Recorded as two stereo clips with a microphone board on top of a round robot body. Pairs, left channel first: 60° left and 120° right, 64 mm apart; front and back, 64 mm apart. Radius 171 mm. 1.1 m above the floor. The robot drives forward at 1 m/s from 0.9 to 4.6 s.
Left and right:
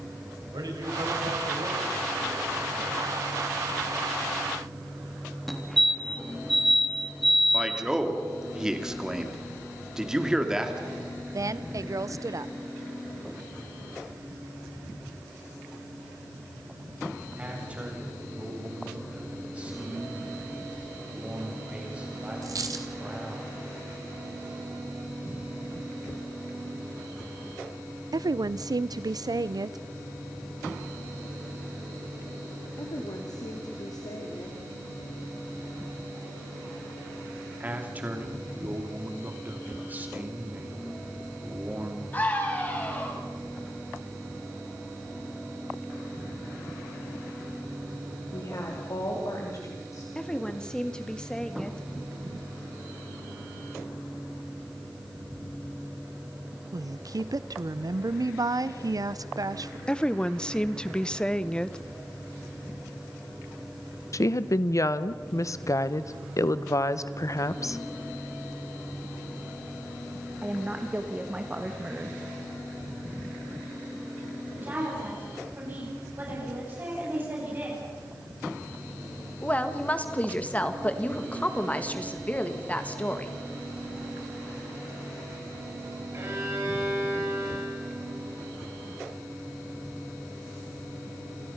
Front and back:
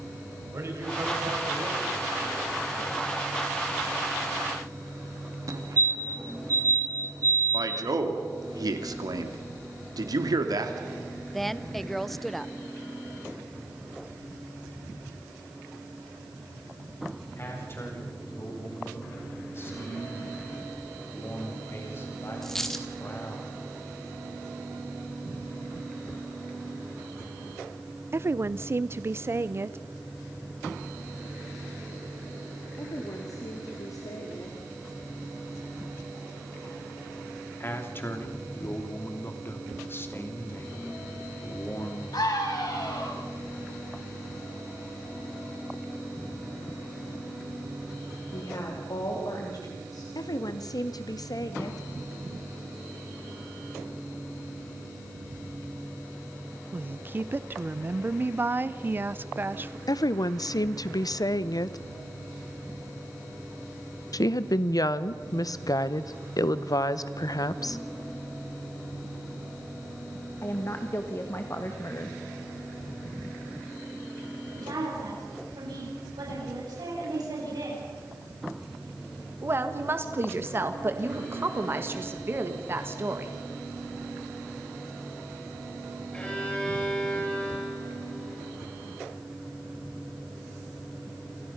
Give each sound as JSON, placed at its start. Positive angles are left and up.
{"t": 0.5, "sound": "a man speaking", "azimuth_deg": -135, "distance_m": 5.5}
{"t": 5.5, "sound": "a fire alarm", "azimuth_deg": 150, "distance_m": 4.0}
{"t": 7.5, "sound": "a man speaking", "azimuth_deg": 160, "distance_m": 2.5}
{"t": 11.3, "sound": "a woman speaking", "azimuth_deg": -85, "distance_m": 1.0}
{"t": 17.4, "sound": "a man speaking", "azimuth_deg": -50, "distance_m": 8.5}
{"t": 22.4, "sound": "a dropped coin", "azimuth_deg": -85, "distance_m": 0.9}
{"t": 28.1, "sound": "a woman speaking", "azimuth_deg": -130, "distance_m": 0.6}
{"t": 32.8, "sound": "a woman speaking", "azimuth_deg": 35, "distance_m": 2.5}
{"t": 37.6, "sound": "a man speaking", "azimuth_deg": -55, "distance_m": 3.0}
{"t": 42.1, "sound": "a scream", "azimuth_deg": -5, "distance_m": 7.5}
{"t": 48.3, "sound": "a woman speaking", "azimuth_deg": 25, "distance_m": 3.5}
{"t": 50.1, "sound": "a woman speaking", "azimuth_deg": -20, "distance_m": 1.7}
{"t": 56.7, "sound": "a woman speaking", "azimuth_deg": -125, "distance_m": 0.9}
{"t": 59.9, "sound": "a woman speaking", "azimuth_deg": -15, "distance_m": 0.7}
{"t": 64.1, "sound": "a woman speaking", "azimuth_deg": 20, "distance_m": 0.9}
{"t": 70.4, "sound": "a woman speaking", "azimuth_deg": -50, "distance_m": 1.6}
{"t": 74.5, "sound": "a woman speaking", "azimuth_deg": 180, "distance_m": 9.0}
{"t": 79.4, "sound": "a woman speaking", "azimuth_deg": 130, "distance_m": 1.8}
{"t": 86.1, "sound": "a violin", "azimuth_deg": -70, "distance_m": 7.5}